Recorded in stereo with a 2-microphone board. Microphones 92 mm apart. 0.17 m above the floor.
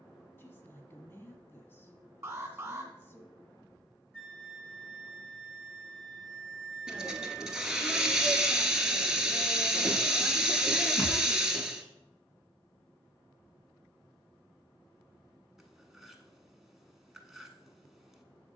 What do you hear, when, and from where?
0.4 s a woman speaking: 25° left (ahead or behind), 1.1 m
2.2 s an alarm: 25° right (ahead or behind), 1.8 m
4.1 s a flute: 10° left (ahead or behind), 1.0 m
6.9 s a hiss: 10° right (ahead or behind), 0.7 m
11.0 s a thud: 25° left (ahead or behind), 2 m
15.6 s cutlery clinking: 5° right (ahead or behind), 0.8 m